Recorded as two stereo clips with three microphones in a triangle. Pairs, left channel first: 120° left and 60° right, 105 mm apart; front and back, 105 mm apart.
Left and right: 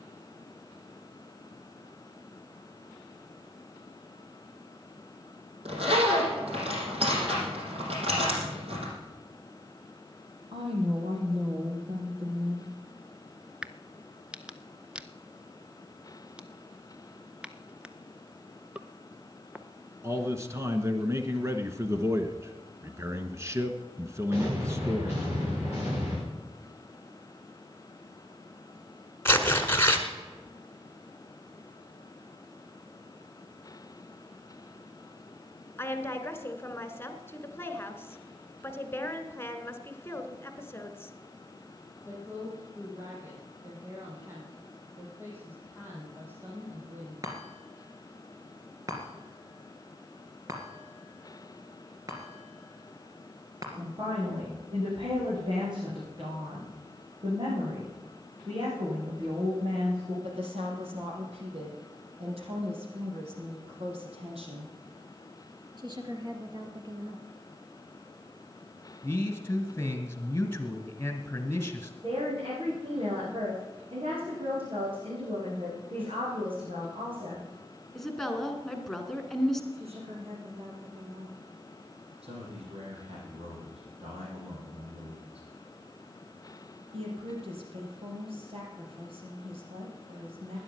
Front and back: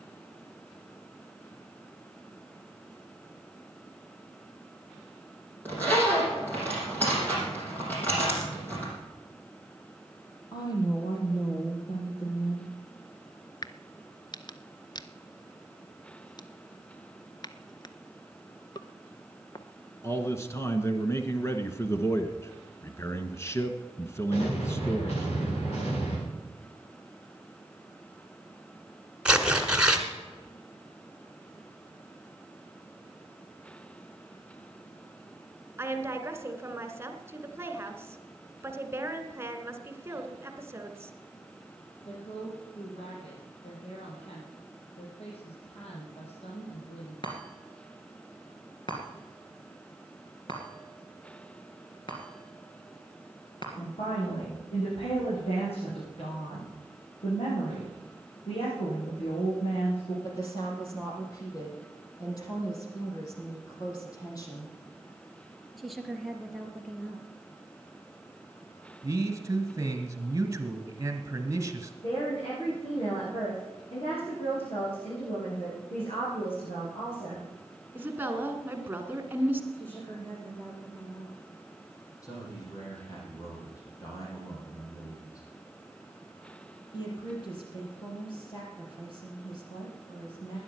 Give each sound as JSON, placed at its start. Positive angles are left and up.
{"t": 5.7, "sound": "a zipper", "azimuth_deg": -70, "distance_m": 6.0}
{"t": 10.5, "sound": "a woman speaking", "azimuth_deg": -45, "distance_m": 3.5}
{"t": 13.6, "sound": "a crack", "azimuth_deg": 15, "distance_m": 0.6}
{"t": 20.0, "sound": "a man speaking", "azimuth_deg": -35, "distance_m": 1.2}
{"t": 24.3, "sound": "an explosion", "azimuth_deg": 5, "distance_m": 8.5}
{"t": 29.2, "sound": "tearing paper", "azimuth_deg": 115, "distance_m": 1.4}
{"t": 35.8, "sound": "a woman speaking", "azimuth_deg": 150, "distance_m": 1.3}
{"t": 42.0, "sound": "a woman speaking", "azimuth_deg": 10, "distance_m": 4.5}
{"t": 47.2, "sound": "a chime", "azimuth_deg": -15, "distance_m": 2.5}
{"t": 53.8, "sound": "a woman speaking", "azimuth_deg": -20, "distance_m": 7.0}
{"t": 60.2, "sound": "a woman speaking", "azimuth_deg": -55, "distance_m": 5.0}
{"t": 65.8, "sound": "a woman speaking", "azimuth_deg": -90, "distance_m": 2.5}
{"t": 69.0, "sound": "a man speaking", "azimuth_deg": 160, "distance_m": 1.5}
{"t": 72.0, "sound": "a woman speaking", "azimuth_deg": -30, "distance_m": 6.0}
{"t": 78.0, "sound": "a woman speaking", "azimuth_deg": -160, "distance_m": 1.5}
{"t": 79.7, "sound": "a woman speaking", "azimuth_deg": -75, "distance_m": 6.0}
{"t": 82.2, "sound": "a man speaking", "azimuth_deg": -55, "distance_m": 6.0}
{"t": 86.9, "sound": "a woman speaking", "azimuth_deg": -45, "distance_m": 4.5}